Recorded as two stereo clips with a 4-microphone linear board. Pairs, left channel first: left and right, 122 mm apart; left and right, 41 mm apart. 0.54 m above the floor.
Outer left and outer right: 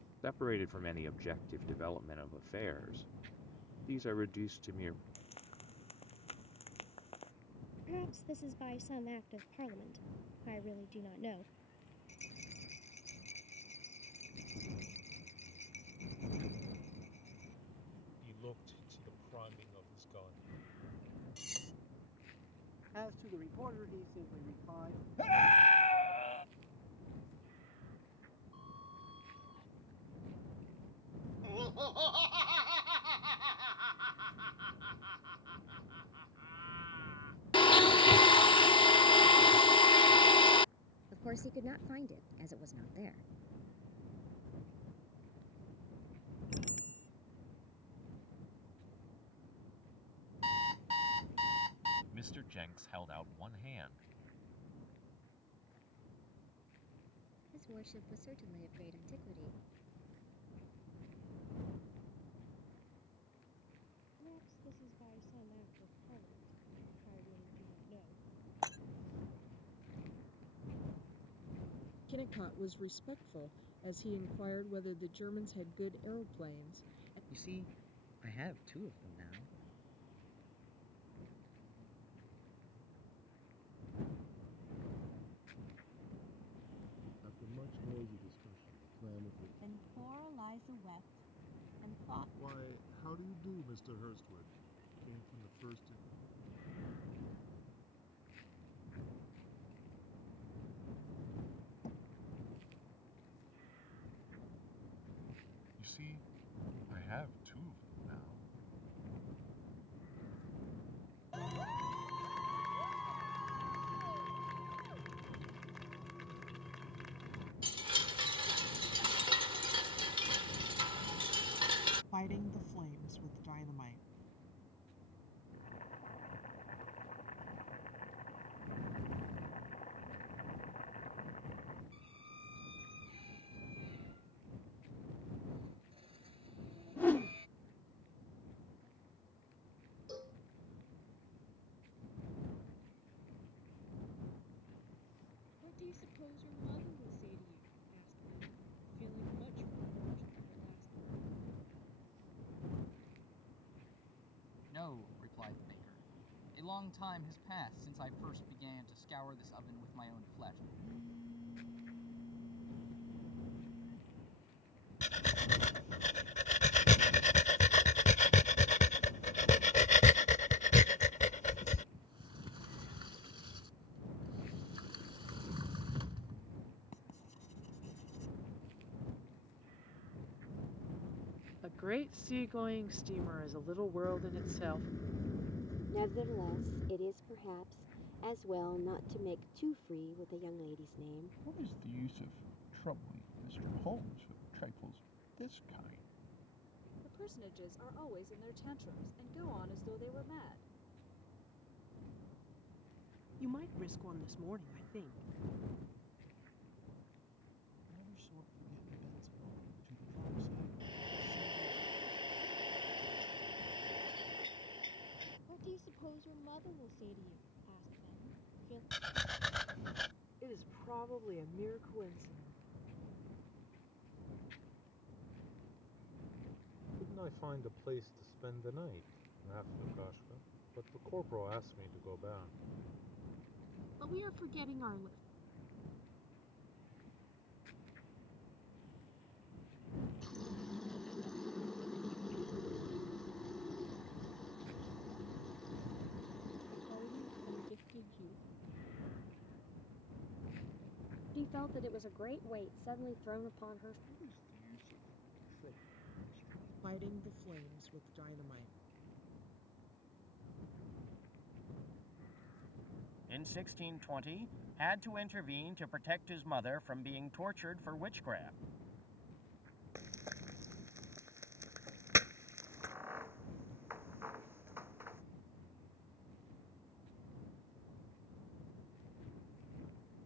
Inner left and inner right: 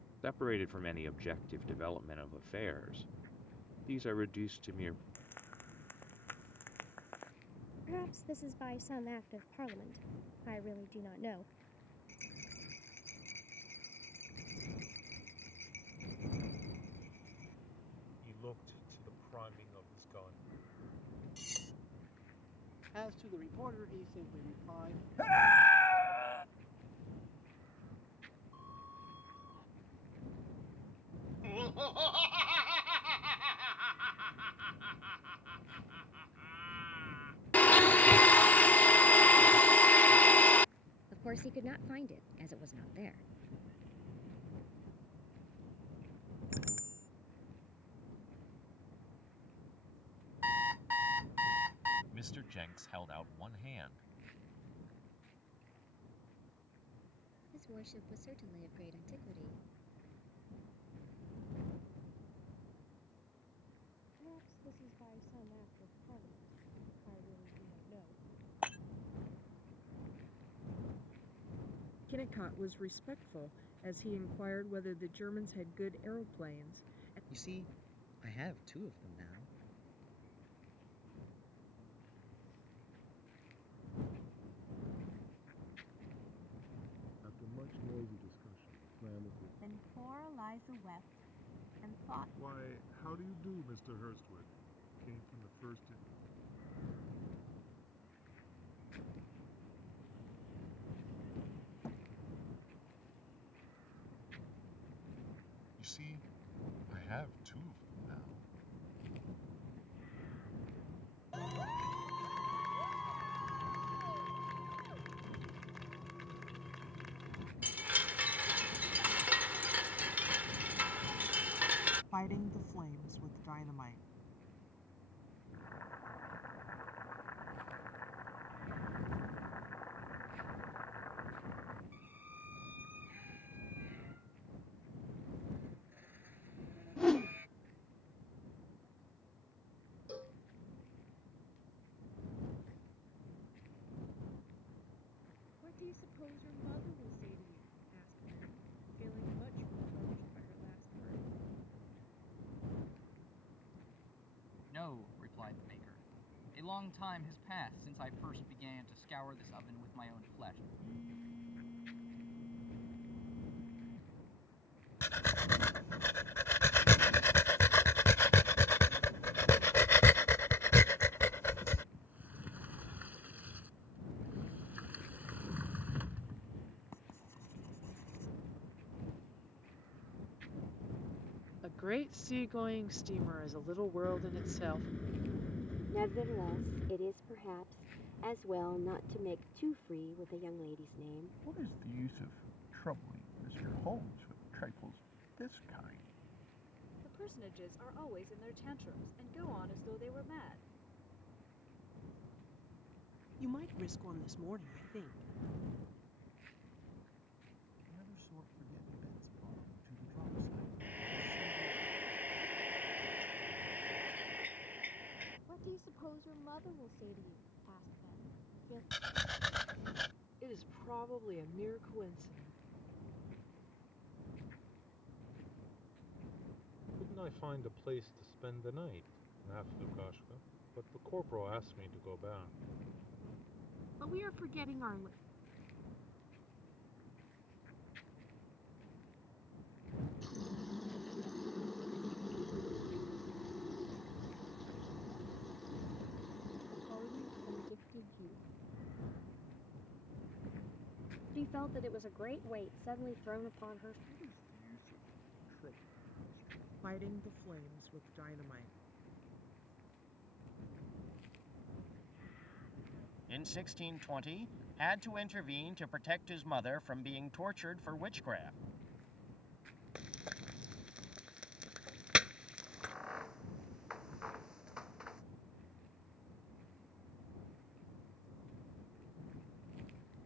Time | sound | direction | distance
0.2 | a man speaking | 25° left (ahead or behind) | ?
5.2 | frying | 55° left (ahead or behind) | ?
7.9 | a woman speaking | 70° left (ahead or behind) | ?
12.1 | a rattle | 65° left (ahead or behind) | ?
18.2 | a man speaking | 65° left (ahead or behind) | ?
21.4 | cutlery clinking | 5° right (ahead or behind) | ?
22.9 | a man speaking | 20° right (ahead or behind) | ?
25.2 | a scream | 70° left (ahead or behind) | ?
28.5 | a squeak | 50° right (ahead or behind) | ?
31.4 | laughter | 35° right (ahead or behind) | ?
37.5 | a blender | 40° left (ahead or behind) | ?
41.1 | a woman speaking | 25° right (ahead or behind) | ?
46.5 | a bicycle bell | 75° right (ahead or behind) | ?
50.4 | an alarm clock | 55° right (ahead or behind) | ?
52.1 | a man speaking | 10° right (ahead or behind) | ?
57.5 | a woman speaking | 5° right (ahead or behind) | ?
64.2 | a woman speaking | 80° left | ?
68.6 | breaking glass | 30° right (ahead or behind) | ?
72.1 | a woman speaking | 45° left (ahead or behind) | ?
77.3 | a man speaking | 10° right (ahead or behind) | ?
87.2 | a man speaking | 40° right (ahead or behind) | ?
89.6 | a woman speaking | 55° right (ahead or behind) | ?
92.4 | a man speaking | 45° left (ahead or behind) | ?
101.8 | a thud | 80° left | ?
105.8 | a man speaking | 15° right (ahead or behind) | ?
111.3 | a clap | centre (ahead or behind) | ?
117.6 | a chime | 45° right (ahead or behind) | ?
122.1 | a woman speaking | 80° left | ?
125.5 | boiling | 70° left (ahead or behind) | ?
131.9 | a squeak | 50° right (ahead or behind) | ?
137.0 | a whoosh | 15° left (ahead or behind) | ?
140.1 | a cowbell | 35° right (ahead or behind) | ?
145.6 | a woman speaking | 55° left (ahead or behind) | ?
154.7 | a man speaking | 35° left (ahead or behind) | ?
160.8 | a phone buzzing | 35° left (ahead or behind) | ?
165.0 | breathing | 75° left (ahead or behind) | ?
171.9 | a sliding door | 45° right (ahead or behind) | ?
176.9 | writing | 70° left (ahead or behind) | ?
181.6 | a woman speaking | 10° right (ahead or behind) | ?
184.0 | a sliding door | 25° left (ahead or behind) | ?
185.9 | a woman speaking | 50° left (ahead or behind) | ?
191.4 | a man speaking | 65° left (ahead or behind) | ?
197.0 | a woman speaking | 40° left (ahead or behind) | ?
203.4 | a woman speaking | 10° right (ahead or behind) | ?
207.9 | a man speaking | 75° right (ahead or behind) | ?
210.8 | frying | 40° right (ahead or behind) | ?
215.5 | a woman speaking | 75° left (ahead or behind) | ?
218.9 | breathing | centre (ahead or behind) | ?
220.4 | a woman speaking | 20° left (ahead or behind) | ?
227.0 | a man speaking | 30° right (ahead or behind) | ?
234.0 | a woman speaking | 40° right (ahead or behind) | ?
240.2 | a running tap | 5° left (ahead or behind) | ?
246.7 | a woman speaking | 65° left (ahead or behind) | ?
251.3 | a woman speaking | 40° left (ahead or behind) | ?
254.1 | a man speaking | 85° left | ?
256.8 | a woman speaking | 50° right (ahead or behind) | ?
263.3 | a man speaking | 15° right (ahead or behind) | ?
269.9 | frying | 20° right (ahead or behind) | ?
272.6 | a crack | 20° right (ahead or behind) | ?